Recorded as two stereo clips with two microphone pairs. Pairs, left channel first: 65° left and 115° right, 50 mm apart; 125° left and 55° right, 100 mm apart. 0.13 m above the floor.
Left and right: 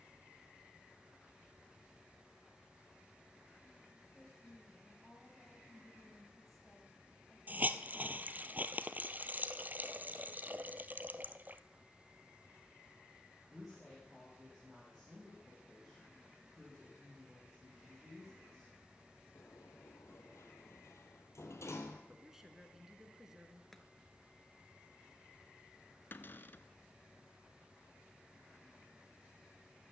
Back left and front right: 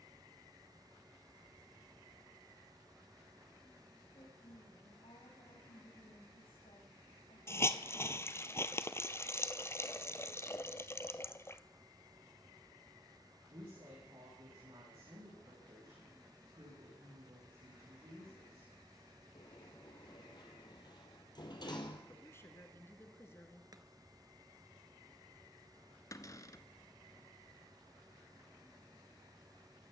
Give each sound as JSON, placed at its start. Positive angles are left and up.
{"t": 4.1, "sound": "a woman speaking", "azimuth_deg": 150, "distance_m": 7.0}
{"t": 7.5, "sound": "a hiss", "azimuth_deg": -170, "distance_m": 0.7}
{"t": 13.5, "sound": "a woman speaking", "azimuth_deg": -25, "distance_m": 8.0}
{"t": 19.4, "sound": "a sliding door", "azimuth_deg": 85, "distance_m": 2.0}
{"t": 22.1, "sound": "a woman speaking", "azimuth_deg": 170, "distance_m": 1.6}
{"t": 23.7, "sound": "chopping", "azimuth_deg": -15, "distance_m": 1.1}
{"t": 26.1, "sound": "a cupboard door", "azimuth_deg": 80, "distance_m": 0.7}